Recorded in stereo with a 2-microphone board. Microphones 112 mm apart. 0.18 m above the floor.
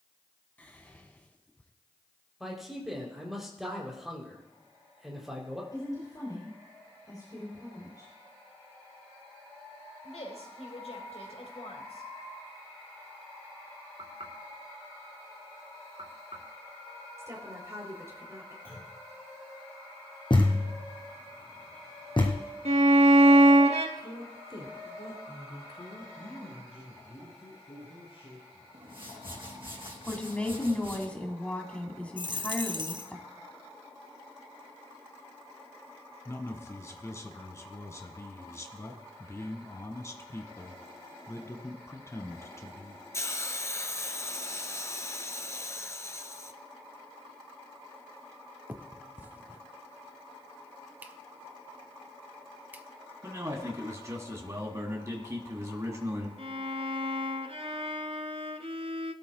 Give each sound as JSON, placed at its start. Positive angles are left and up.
{"t": 0.6, "sound": "whispering", "side_deg": 15, "distance_m": 1.2}
{"t": 2.4, "sound": "a man speaking", "side_deg": 0, "distance_m": 5.0}
{"t": 5.7, "sound": "a woman speaking", "side_deg": 35, "distance_m": 5.0}
{"t": 10.0, "sound": "a woman speaking", "side_deg": 70, "distance_m": 5.5}
{"t": 14.0, "sound": "knocking", "side_deg": -75, "distance_m": 3.5}
{"t": 17.2, "sound": "a woman speaking", "side_deg": -25, "distance_m": 3.5}
{"t": 18.6, "sound": "a clunk", "side_deg": 20, "distance_m": 8.0}
{"t": 20.3, "sound": "a thud", "side_deg": 45, "distance_m": 1.9}
{"t": 22.6, "sound": "a violin", "side_deg": -70, "distance_m": 1.7}
{"t": 24.0, "sound": "a woman speaking", "side_deg": 50, "distance_m": 2.5}
{"t": 26.2, "sound": "a man speaking", "side_deg": 55, "distance_m": 7.5}
{"t": 28.7, "sound": "a whoosh", "side_deg": -50, "distance_m": 2.5}
{"t": 30.1, "sound": "a woman speaking", "side_deg": 10, "distance_m": 1.7}
{"t": 32.2, "sound": "a dropped coin", "side_deg": -45, "distance_m": 0.9}
{"t": 36.2, "sound": "a man speaking", "side_deg": 25, "distance_m": 1.3}
{"t": 43.1, "sound": "a hiss", "side_deg": 25, "distance_m": 0.8}
{"t": 48.7, "sound": "a finger snap", "side_deg": -15, "distance_m": 0.8}
{"t": 53.2, "sound": "a man speaking", "side_deg": -30, "distance_m": 1.7}
{"t": 56.4, "sound": "a violin", "side_deg": -60, "distance_m": 0.9}